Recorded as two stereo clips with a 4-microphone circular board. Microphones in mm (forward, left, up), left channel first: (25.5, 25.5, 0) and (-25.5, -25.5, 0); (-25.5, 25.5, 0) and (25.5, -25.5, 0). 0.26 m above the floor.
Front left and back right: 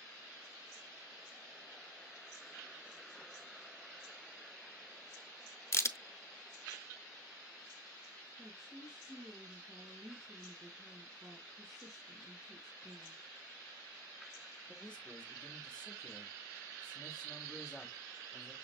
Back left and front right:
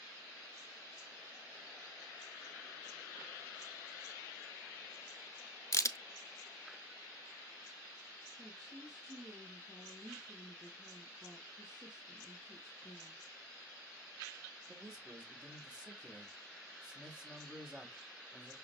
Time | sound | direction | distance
5.7 | a crack | 95° left | 0.6 m
8.4 | a woman speaking | 120° right | 1.8 m
14.7 | a man speaking | 5° right | 1.0 m